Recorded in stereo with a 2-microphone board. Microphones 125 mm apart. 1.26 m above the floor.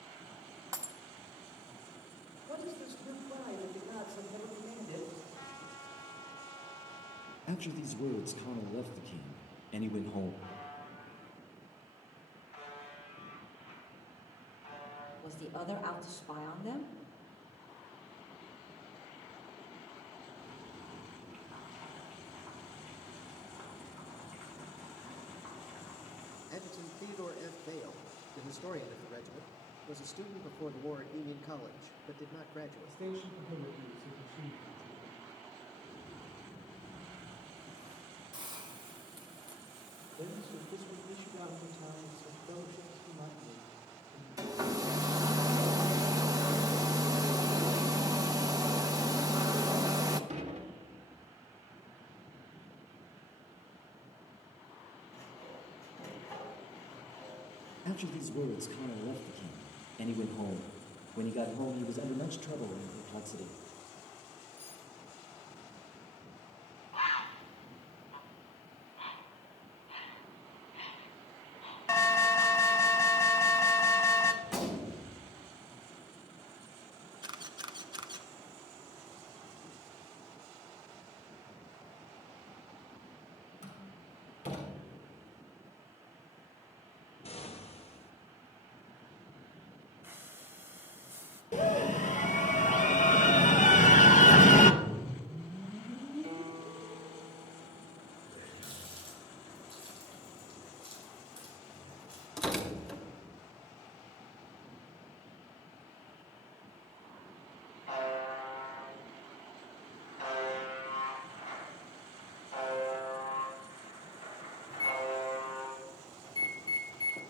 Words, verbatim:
What is this good cry that the gods have never commanded? After these words, Connell left the king, and he went home. Was the other out to spy on them? Adjutant Theodore F. Vale, the historian of the regiment, was a student before the war at Union College, but did not graduate. Station prohibited superseded. Then this was issued out in time, so fellowships he might make. After these words, Connell left the king, and he went home. When he got home, he was under much trouble and perplexity.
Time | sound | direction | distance
0.7 | breaking glass | 25° right (ahead or behind) | 1.1 m
2.5 | a man speaking | 40° right (ahead or behind) | 3.5 m
5.3 | a trumpet | 30° left (ahead or behind) | 1.3 m
7.5 | a man speaking | 70° left (ahead or behind) | 0.8 m
10.4 | a buzzer | 65° left (ahead or behind) | 5 m
15.2 | a woman speaking | 55° left (ahead or behind) | 1.5 m
20.4 | boiling | 10° right (ahead or behind) | 6 m
26.5 | a man speaking | 25° left (ahead or behind) | 0.8 m
32.8 | a man speaking | 85° right | 1.4 m
35.8 | footsteps | 65° left (ahead or behind) | 5 m
38.3 | a hiss | 40° right (ahead or behind) | 1.2 m
40.1 | a man speaking | 40° right (ahead or behind) | 1.8 m
44.4 | a hair dryer | 30° right (ahead or behind) | 0.7 m
50.3 | dishes clattering | 65° right (ahead or behind) | 1.7 m
55.1 | sawing | 25° left (ahead or behind) | 6 m
57.9 | a man speaking | 85° left | 1.0 m
64.6 | cutlery clinking | 15° left (ahead or behind) | 1.8 m
66.9 | a bird | 55° left (ahead or behind) | 0.7 m
71.9 | an alarm | 25° left (ahead or behind) | 1.2 m
74.4 | a gunshot | centre (ahead or behind) | 4.5 m
77.2 | a camera shutter | 35° right (ahead or behind) | 0.7 m
83.6 | a door slam | 75° left (ahead or behind) | 3 m
87.2 | an explosion | 55° left (ahead or behind) | 0.7 m
90.0 | breathing | 20° right (ahead or behind) | 1.0 m
91.5 | a scream | 85° left | 1.0 m
94.8 | a whoosh | centre (ahead or behind) | 0.8 m
96.2 | a guitar | 55° right (ahead or behind) | 1.4 m
98.3 | a running tap | 45° left (ahead or behind) | 6 m
102.4 | tearing paper | 5° left (ahead or behind) | 2 m
107.9 | a buzzer | 75° left (ahead or behind) | 6 m
114.7 | a microwave | 40° left (ahead or behind) | 2 m